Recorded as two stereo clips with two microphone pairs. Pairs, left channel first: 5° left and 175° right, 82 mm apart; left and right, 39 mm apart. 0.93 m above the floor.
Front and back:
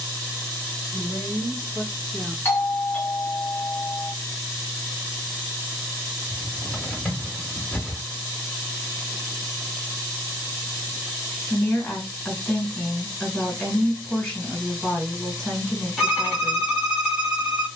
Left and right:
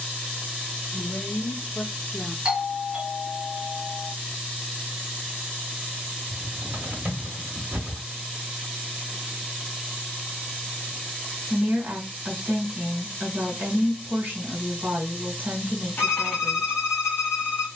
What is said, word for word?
Rain Workshop. The mere act of thinking about any portion of your body will tend to make you vibrate.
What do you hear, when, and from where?
0.9 s a woman speaking: 100° left, 1.2 m; by 2.4 s 150° left, 1.0 m
2.5 s a doorbell: 50° right, 0.8 m
6.3 s a cupboard door: 65° right, 1.2 m
11.5 s a woman speaking: 75° right, 1.4 m
16.0 s a violin: 100° left, 1.8 m